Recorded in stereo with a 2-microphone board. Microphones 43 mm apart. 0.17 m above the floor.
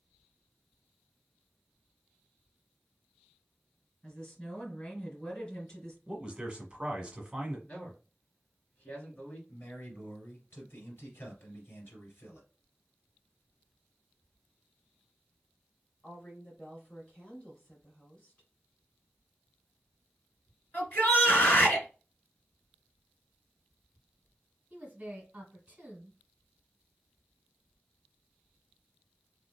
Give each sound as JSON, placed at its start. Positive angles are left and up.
{"t": 4.0, "sound": "a woman speaking", "side_deg": 35, "distance_m": 2.5}
{"t": 6.1, "sound": "a man speaking", "side_deg": -20, "distance_m": 1.1}
{"t": 7.7, "sound": "a man speaking", "side_deg": 35, "distance_m": 2.0}
{"t": 9.5, "sound": "a man speaking", "side_deg": 60, "distance_m": 2.5}
{"t": 16.0, "sound": "a woman speaking", "side_deg": 40, "distance_m": 2.5}
{"t": 20.7, "sound": "a shout", "side_deg": 50, "distance_m": 2.5}
{"t": 24.7, "sound": "a woman speaking", "side_deg": -30, "distance_m": 1.8}